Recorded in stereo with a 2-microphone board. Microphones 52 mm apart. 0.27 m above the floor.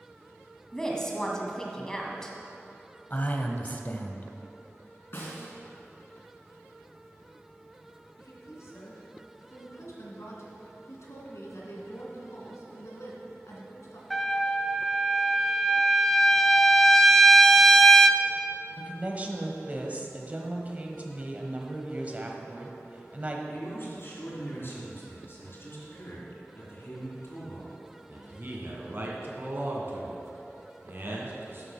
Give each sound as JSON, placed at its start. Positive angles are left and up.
{"t": 0.7, "sound": "a woman speaking", "side_deg": 15, "distance_m": 1.9}
{"t": 3.1, "sound": "a man speaking", "side_deg": 35, "distance_m": 1.1}
{"t": 5.1, "sound": "a snare drum", "side_deg": 45, "distance_m": 2.5}
{"t": 8.2, "sound": "a woman speaking", "side_deg": 65, "distance_m": 2.5}
{"t": 14.1, "sound": "a trumpet", "side_deg": 5, "distance_m": 0.6}
{"t": 18.8, "sound": "a woman speaking", "side_deg": -30, "distance_m": 1.3}
{"t": 23.5, "sound": "a man speaking", "side_deg": 50, "distance_m": 3.5}
{"t": 28.1, "sound": "a man speaking", "side_deg": -45, "distance_m": 2.5}